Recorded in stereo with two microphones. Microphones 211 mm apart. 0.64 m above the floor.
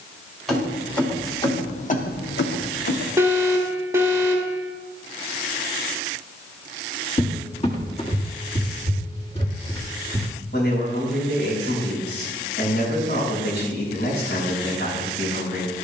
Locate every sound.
0.5 s keys jangling: centre (ahead or behind), 1.9 m; by 3.1 s 55° left (ahead or behind), 1.2 m
3.2 s an alarm: 15° right (ahead or behind), 1.3 m
7.2 s a cupboard door: 30° left (ahead or behind), 1.2 m
10.5 s a man speaking: 55° left (ahead or behind), 4.5 m